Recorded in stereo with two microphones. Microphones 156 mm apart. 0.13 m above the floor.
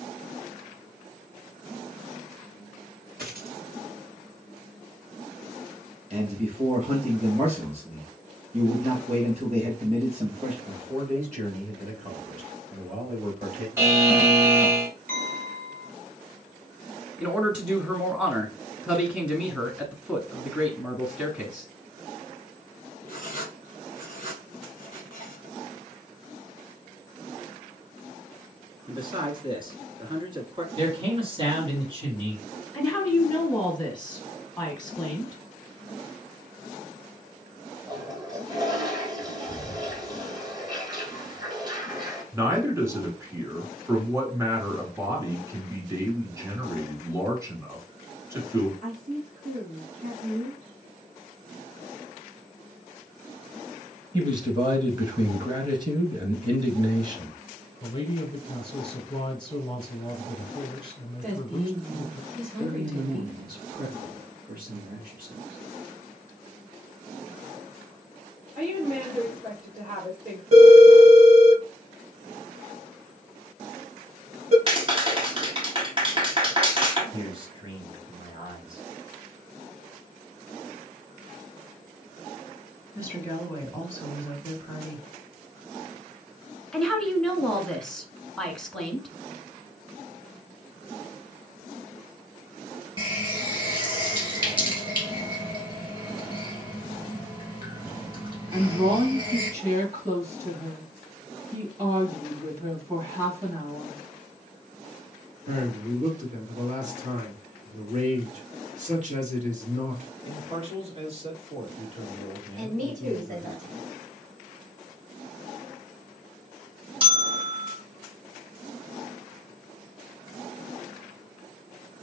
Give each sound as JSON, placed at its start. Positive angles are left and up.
{"t": 3.2, "sound": "a dropped coin", "side_deg": -75, "distance_m": 1.7}
{"t": 6.1, "sound": "a man speaking", "side_deg": -45, "distance_m": 2.0}
{"t": 10.7, "sound": "a man speaking", "side_deg": -50, "distance_m": 3.0}
{"t": 13.8, "sound": "a buzzer", "side_deg": -15, "distance_m": 1.2}
{"t": 15.1, "sound": "a clink", "side_deg": -60, "distance_m": 1.9}
{"t": 17.2, "sound": "a man speaking", "side_deg": -5, "distance_m": 1.7}
{"t": 23.0, "sound": "writing", "side_deg": -35, "distance_m": 2.0}
{"t": 28.9, "sound": "a man speaking", "side_deg": -30, "distance_m": 1.5}
{"t": 30.8, "sound": "a man speaking", "side_deg": -35, "distance_m": 2.0}
{"t": 32.7, "sound": "a woman speaking", "side_deg": 10, "distance_m": 1.3}
{"t": 37.9, "sound": "a toilet flushing", "side_deg": -25, "distance_m": 1.3}
{"t": 42.3, "sound": "a man speaking", "side_deg": -20, "distance_m": 1.6}
{"t": 48.8, "sound": "a woman speaking", "side_deg": -55, "distance_m": 1.9}
{"t": 54.1, "sound": "a man speaking", "side_deg": -25, "distance_m": 1.6}
{"t": 57.8, "sound": "a man speaking", "side_deg": 30, "distance_m": 1.2}
{"t": 61.2, "sound": "a woman speaking", "side_deg": -60, "distance_m": 2.5}
{"t": 62.6, "sound": "a man speaking", "side_deg": -65, "distance_m": 3.5}
{"t": 68.5, "sound": "a woman speaking", "side_deg": -55, "distance_m": 2.5}
{"t": 70.5, "sound": "a phone ringing", "side_deg": -45, "distance_m": 2.5}
{"t": 74.7, "sound": "a clap", "side_deg": -35, "distance_m": 1.6}
{"t": 77.1, "sound": "a man speaking", "side_deg": -35, "distance_m": 1.9}
{"t": 83.0, "sound": "a woman speaking", "side_deg": -25, "distance_m": 2.0}
{"t": 86.7, "sound": "a woman speaking", "side_deg": 5, "distance_m": 1.1}
{"t": 93.0, "sound": "a running tap", "side_deg": -30, "distance_m": 1.8}
{"t": 98.5, "sound": "a woman speaking", "side_deg": -45, "distance_m": 2.5}
{"t": 105.5, "sound": "a man speaking", "side_deg": -55, "distance_m": 2.0}
{"t": 110.2, "sound": "a man speaking", "side_deg": -40, "distance_m": 1.8}
{"t": 112.6, "sound": "a woman speaking", "side_deg": -55, "distance_m": 2.5}
{"t": 117.0, "sound": "a bell", "side_deg": -35, "distance_m": 1.5}